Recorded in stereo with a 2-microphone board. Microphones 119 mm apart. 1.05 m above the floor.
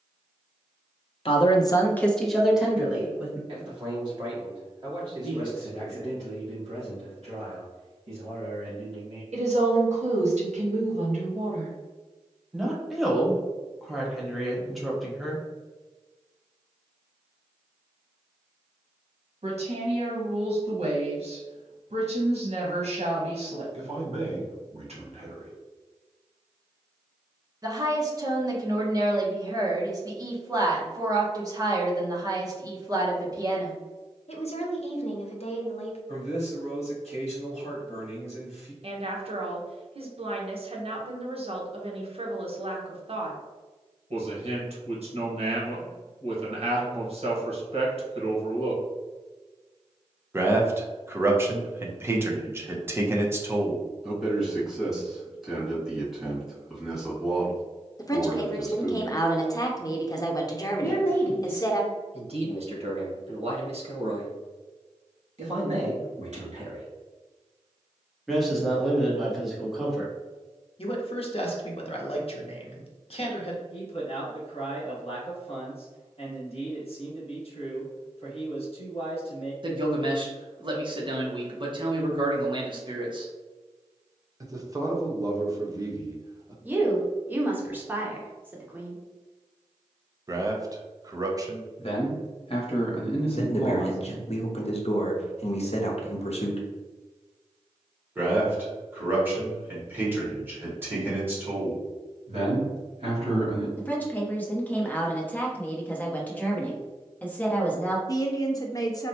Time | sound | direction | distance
1.2 | a man speaking | 50° left (ahead or behind) | 0.5 m
3.5 | a man speaking | 40° right (ahead or behind) | 1.7 m
5.2 | a man speaking | 70° right (ahead or behind) | 1.8 m
9.3 | a woman speaking | 75° right (ahead or behind) | 1.1 m
12.5 | a woman speaking | centre (ahead or behind) | 0.8 m
19.4 | a woman speaking | 70° right (ahead or behind) | 0.9 m
23.7 | a man speaking | 65° right (ahead or behind) | 1.1 m
27.6 | a woman speaking | 30° right (ahead or behind) | 0.8 m
34.3 | a woman speaking | 60° left (ahead or behind) | 0.7 m
36.1 | a man speaking | 55° left (ahead or behind) | 1.1 m
38.8 | a woman speaking | 55° right (ahead or behind) | 0.8 m
44.1 | a man speaking | 60° right (ahead or behind) | 1.2 m
50.3 | a man speaking | 20° right (ahead or behind) | 0.6 m
54.0 | a man speaking | 5° right (ahead or behind) | 1.5 m
58.0 | a woman speaking | 30° left (ahead or behind) | 0.6 m
60.8 | a woman speaking | 15° left (ahead or behind) | 0.9 m
62.1 | a man speaking | 60° right (ahead or behind) | 1.1 m
65.4 | a man speaking | 65° right (ahead or behind) | 2.0 m
68.3 | a man speaking | centre (ahead or behind) | 1.0 m
70.8 | a man speaking | 55° left (ahead or behind) | 0.7 m
73.7 | a man speaking | 55° left (ahead or behind) | 1.2 m
79.6 | a man speaking | 45° right (ahead or behind) | 0.8 m
84.4 | a man speaking | 30° right (ahead or behind) | 0.6 m
86.7 | a woman speaking | 15° right (ahead or behind) | 0.6 m
90.3 | a man speaking | 30° right (ahead or behind) | 0.6 m
91.8 | a man speaking | 55° left (ahead or behind) | 0.9 m
93.3 | a man speaking | 60° left (ahead or behind) | 0.7 m
98.2 | a man speaking | 20° right (ahead or behind) | 1.4 m
102.3 | a man speaking | 60° right (ahead or behind) | 1.8 m
103.8 | a woman speaking | 15° left (ahead or behind) | 0.7 m
108.1 | a woman speaking | 30° left (ahead or behind) | 0.6 m